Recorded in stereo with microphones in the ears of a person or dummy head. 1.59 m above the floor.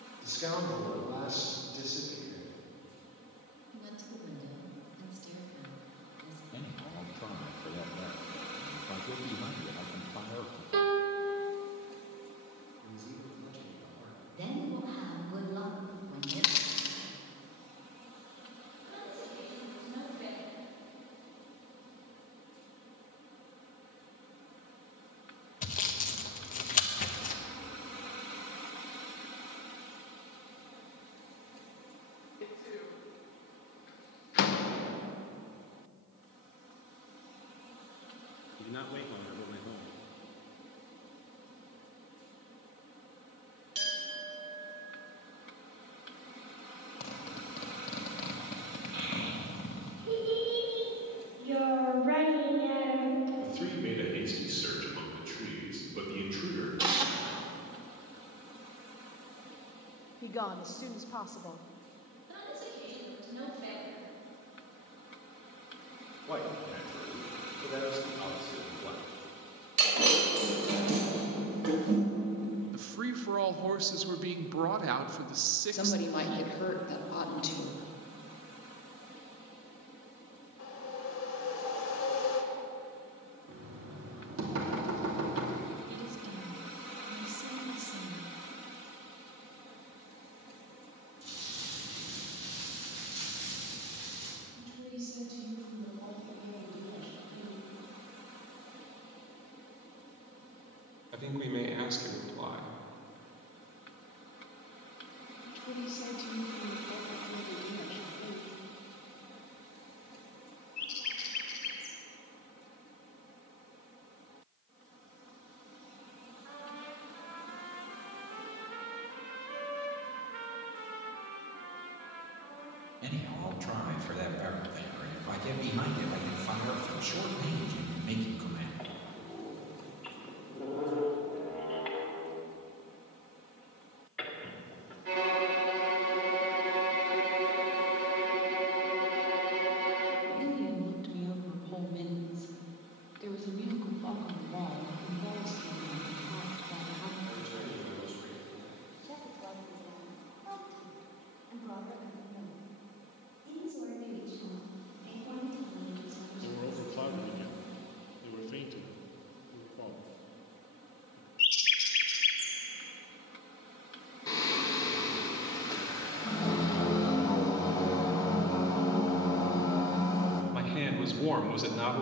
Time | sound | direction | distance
0.2 | a man speaking | 25° right (ahead or behind) | 3 m
3.7 | a woman speaking | 45° right (ahead or behind) | 3.5 m
6.5 | a man speaking | 25° left (ahead or behind) | 0.7 m
10.7 | a piano | 65° right (ahead or behind) | 3 m
12.8 | a man speaking | 80° right | 2.0 m
14.3 | a woman speaking | 75° right (ahead or behind) | 3 m
15.9 | a crack | 60° left (ahead or behind) | 1.1 m
18.9 | a woman speaking | 70° right (ahead or behind) | 3 m
25.6 | sawing | 40° left (ahead or behind) | 0.7 m
32.4 | a door slam | 55° left (ahead or behind) | 0.7 m
38.6 | a man speaking | 60° left (ahead or behind) | 0.6 m
43.8 | a clink | 40° right (ahead or behind) | 2.5 m
47.0 | a zipper | 40° left (ahead or behind) | 1.3 m
48.9 | a child speaking | 80° right | 4 m
53.4 | a man speaking | 50° right (ahead or behind) | 3.5 m
56.8 | tearing paper | 25° right (ahead or behind) | 1.5 m
60.2 | a woman speaking | 15° left (ahead or behind) | 0.6 m
62.3 | a woman speaking | 80° right | 3 m
66.3 | a man speaking | 5° right (ahead or behind) | 2 m
69.8 | breaking glass | 70° right (ahead or behind) | 4.5 m
72.7 | a woman speaking | 75° right (ahead or behind) | 0.7 m
75.7 | a woman speaking | 55° left (ahead or behind) | 1.3 m
80.6 | a whoosh | 75° left (ahead or behind) | 1.2 m
83.5 | knocking | 75° right (ahead or behind) | 2.5 m
85.9 | a woman speaking | 60° right (ahead or behind) | 1.5 m
91.2 | crumpling | 40° right (ahead or behind) | 3.5 m
94.6 | a woman speaking | 75° right (ahead or behind) | 3.5 m
101.1 | a man speaking | 25° right (ahead or behind) | 1.8 m
105.5 | a woman speaking | 50° left (ahead or behind) | 1.4 m
110.8 | a bird | 50° left (ahead or behind) | 2 m
116.4 | a trumpet | 75° right (ahead or behind) | 2.0 m
123.0 | a man speaking | 65° right (ahead or behind) | 2 m
128.8 | a squeak | 5° left (ahead or behind) | 1.8 m
135.1 | a violin | 55° right (ahead or behind) | 4.5 m
140.2 | a woman speaking | centre (ahead or behind) | 2 m
147.2 | a man speaking | 75° right (ahead or behind) | 5.5 m
148.9 | a woman speaking | 20° right (ahead or behind) | 3 m
153.4 | a woman speaking | 70° right (ahead or behind) | 5 m
156.4 | a man speaking | 75° left (ahead or behind) | 1.1 m
161.4 | a bird | 55° left (ahead or behind) | 1.4 m
164.3 | singing | 25° left (ahead or behind) | 1.0 m
170.5 | a man speaking | centre (ahead or behind) | 1.5 m